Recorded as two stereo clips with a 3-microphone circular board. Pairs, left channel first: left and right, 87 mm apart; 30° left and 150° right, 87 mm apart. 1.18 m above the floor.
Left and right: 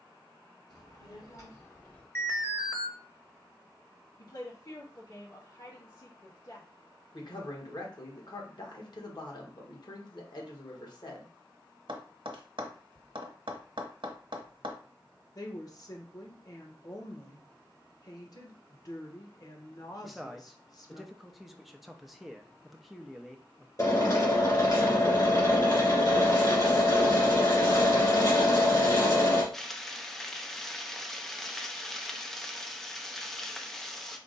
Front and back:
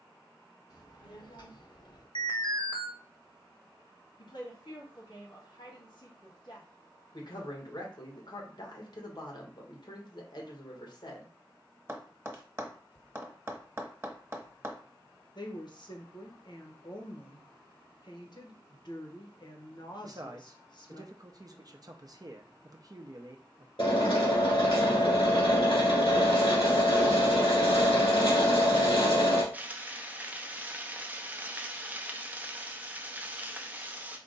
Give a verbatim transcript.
You played a fearful game of hide-and-seek with death. Recovering directly, the cart dived to the bottom, but returning to the edge of the river said, "They were simply and only painted, dirty, and nauseous." Besides, the difficulties which atop us here are peculiarly...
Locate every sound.
0.7 s a child speaking: 60° left, 1.3 m; by 2.0 s 20° left, 0.8 m
2.1 s an alarm: 30° left, 0.9 m
4.2 s a woman speaking: 55° left, 2 m
7.1 s a man speaking: 60° left, 1.3 m
11.9 s tapping: 90° right, 1.0 m
15.3 s a woman speaking: 50° left, 1.0 m
20.0 s a man speaking: straight behind, 0.6 m
23.8 s a drill: 45° left, 2 m
29.5 s frying: 170° left, 0.5 m